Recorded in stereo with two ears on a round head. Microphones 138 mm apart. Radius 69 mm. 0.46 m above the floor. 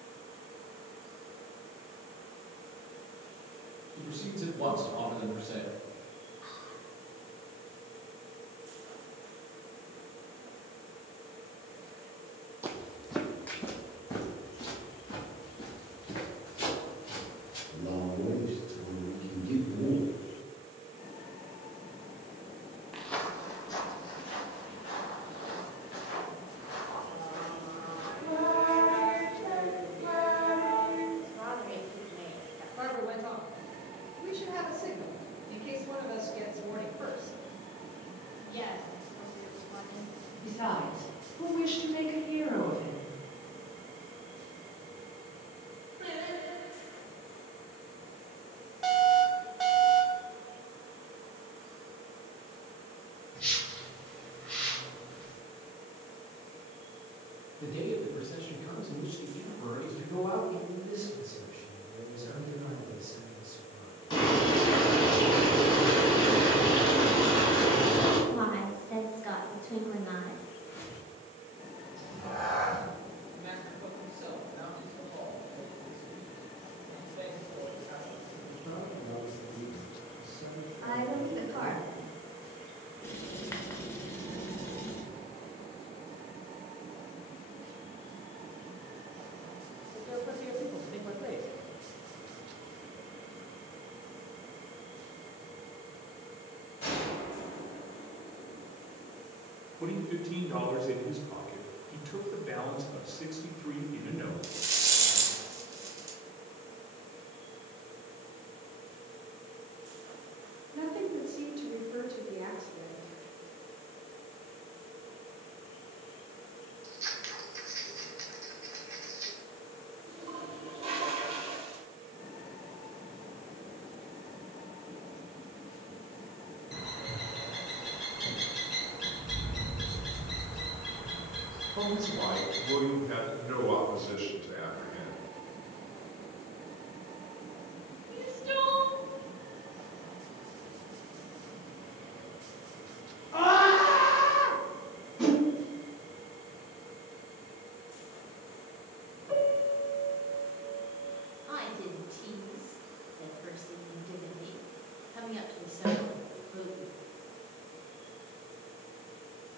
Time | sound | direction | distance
4.0 | a man speaking | 50° right (ahead or behind) | 1.8 m
6.4 | whispering | 10° left (ahead or behind) | 1.6 m
12.6 | footsteps | 15° right (ahead or behind) | 0.6 m
17.7 | a man speaking | 50° right (ahead or behind) | 2.0 m
22.9 | footsteps | centre (ahead or behind) | 0.5 m
27.1 | singing | 80° right | 1.4 m
31.1 | a woman speaking | 10° right (ahead or behind) | 0.8 m
32.8 | a woman speaking | 15° right (ahead or behind) | 0.8 m
38.4 | a woman speaking | 25° left (ahead or behind) | 0.8 m
40.4 | a woman speaking | 25° left (ahead or behind) | 1.2 m
46.0 | singing | 40° right (ahead or behind) | 1.0 m
48.8 | an alarm | centre (ahead or behind) | 0.9 m
53.4 | a whoosh | 10° left (ahead or behind) | 1.6 m
57.6 | a man speaking | 35° left (ahead or behind) | 1.4 m
60.7 | a man speaking | 55° right (ahead or behind) | 1.2 m
64.1 | boiling | 30° left (ahead or behind) | 1.9 m
68.3 | a woman speaking | 10° left (ahead or behind) | 1.2 m
70.6 | a whoosh | 15° left (ahead or behind) | 1.0 m
72.0 | a cat meowing | centre (ahead or behind) | 1.3 m
73.3 | a man speaking | 55° right (ahead or behind) | 1.6 m
78.3 | a man speaking | 5° right (ahead or behind) | 1.7 m
80.8 | a woman speaking | 30° right (ahead or behind) | 1.8 m
83.0 | writing | 15° left (ahead or behind) | 0.8 m
89.9 | a man speaking | centre (ahead or behind) | 0.7 m
96.8 | a gunshot | 40° left (ahead or behind) | 2.0 m
99.8 | a man speaking | centre (ahead or behind) | 0.8 m
104.4 | a rattle | 20° right (ahead or behind) | 0.6 m
110.7 | a woman speaking | 30° right (ahead or behind) | 1.0 m
116.8 | scissors | 20° right (ahead or behind) | 0.6 m
120.1 | a toilet flushing | 40° right (ahead or behind) | 0.6 m
126.7 | a bird | centre (ahead or behind) | 1.5 m
131.8 | a man speaking | 55° right (ahead or behind) | 1.5 m
138.1 | crying | 45° right (ahead or behind) | 0.6 m
143.3 | a scream | 20° left (ahead or behind) | 0.8 m
145.2 | a whoosh | 5° right (ahead or behind) | 1.6 m
149.3 | a piano | 15° right (ahead or behind) | 0.9 m
151.5 | a woman speaking | 10° right (ahead or behind) | 0.8 m
155.8 | a snare drum | 20° right (ahead or behind) | 0.7 m